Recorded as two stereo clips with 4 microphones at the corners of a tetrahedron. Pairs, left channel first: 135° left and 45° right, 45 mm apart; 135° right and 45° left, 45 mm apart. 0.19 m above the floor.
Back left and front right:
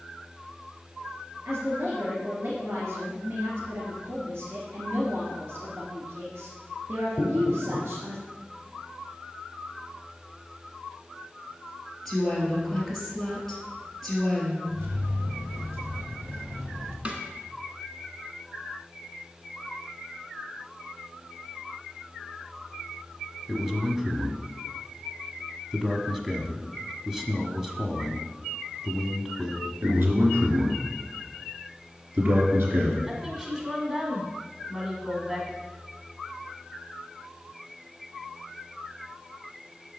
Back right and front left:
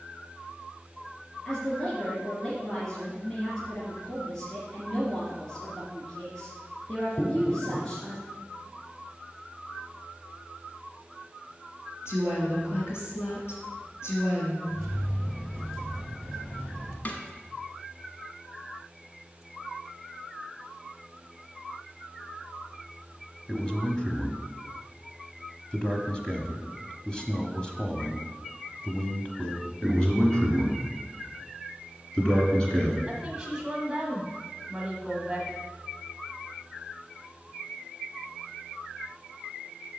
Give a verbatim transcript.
As the laggard or late riser, you may have to put up a cold biscuit and no waffles or buckwheat cakes. There are few such on Do I look like a slut? Do I It was a wintry one. The darkness gathered, the snow was falling, the wind blew. It was a wintry one. The darkness gathered. I think she's run down, Marie called back.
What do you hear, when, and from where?
1.4 s a woman speaking: 55° right, 2.5 m
7.2 s knocking: 175° right, 2 m
12.1 s a woman speaking: 140° right, 3.5 m
14.7 s keys jangling: 40° right, 3.5 m
17.1 s a snare drum: 100° right, 1.2 m
23.5 s a man speaking: 105° right, 1.0 m
29.8 s a man speaking: 65° right, 2.5 m
33.1 s a woman speaking: 5° right, 1.0 m